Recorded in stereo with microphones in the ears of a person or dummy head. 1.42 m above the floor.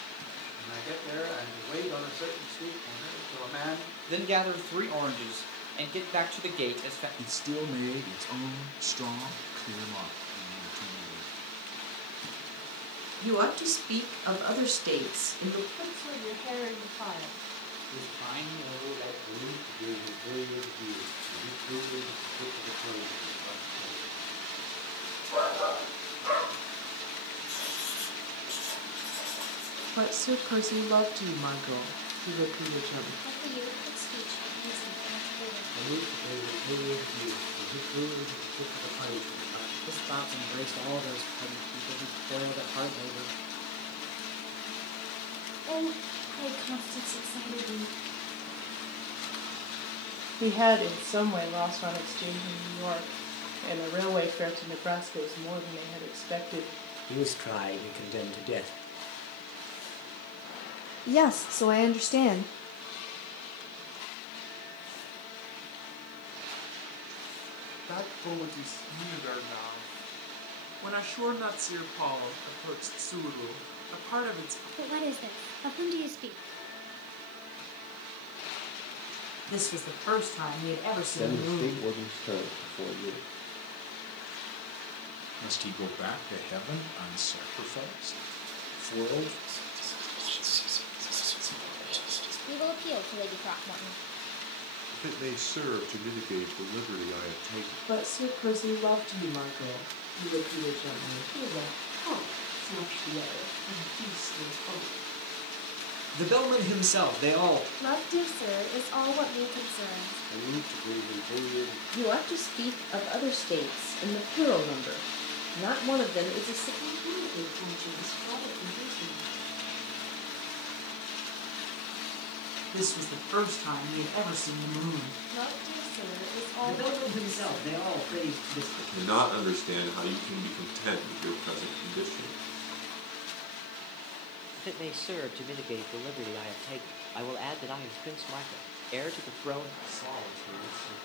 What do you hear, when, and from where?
0.6 s a man speaking: 5° left (ahead or behind), 3 m
4.1 s a man speaking: 35° right (ahead or behind), 0.8 m
7.2 s a man speaking: 15° right (ahead or behind), 0.6 m
13.2 s a woman speaking: 90° right, 1.5 m
15.8 s a woman speaking: centre (ahead or behind), 1.8 m
17.9 s a man speaking: 35° right (ahead or behind), 1.6 m
19.2 s a man speaking: 35° right (ahead or behind), 1.2 m
25.3 s a shout: centre (ahead or behind), 2.0 m
27.5 s writing: 25° left (ahead or behind), 3 m
30.0 s a woman speaking: 80° right, 0.8 m
33.2 s a woman speaking: 40° left (ahead or behind), 3 m
35.7 s a man speaking: 55° right (ahead or behind), 1.6 m
39.9 s a man speaking: 20° right (ahead or behind), 0.9 m
45.7 s a woman speaking: 15° left (ahead or behind), 2.5 m
50.4 s a woman speaking: 15° right (ahead or behind), 1.4 m
57.1 s a man speaking: 60° left (ahead or behind), 0.9 m
61.1 s a woman speaking: 55° left (ahead or behind), 0.6 m
67.9 s a man speaking: 45° left (ahead or behind), 1.3 m
70.8 s a woman speaking: 70° right (ahead or behind), 0.8 m
74.8 s a woman speaking: 50° right (ahead or behind), 0.7 m
79.5 s a woman speaking: 65° left (ahead or behind), 1.3 m
81.0 s a man speaking: 25° left (ahead or behind), 1.1 m
85.4 s a man speaking: 75° left (ahead or behind), 1.3 m
89.5 s whispering: 30° right (ahead or behind), 1.1 m
92.5 s a woman speaking: 50° left (ahead or behind), 0.8 m
94.9 s a man speaking: 40° right (ahead or behind), 0.9 m
97.9 s a woman speaking: 80° left, 2.5 m
101.3 s a woman speaking: 5° right (ahead or behind), 1.9 m
106.1 s a man speaking: 75° right (ahead or behind), 1.0 m
107.8 s a woman speaking: 60° left (ahead or behind), 1.3 m
110.3 s a man speaking: 80° left, 1.1 m
111.9 s a woman speaking: 25° left (ahead or behind), 0.8 m
116.8 s a woman speaking: 60° right (ahead or behind), 3 m
122.7 s a woman speaking: 65° right (ahead or behind), 1.2 m
125.3 s a woman speaking: 75° left (ahead or behind), 3 m
126.6 s a man speaking: 10° left (ahead or behind), 4 m
128.8 s a man speaking: 75° right (ahead or behind), 1.3 m
134.6 s a man speaking: 5° right (ahead or behind), 0.6 m
139.8 s a man speaking: 45° right (ahead or behind), 3.5 m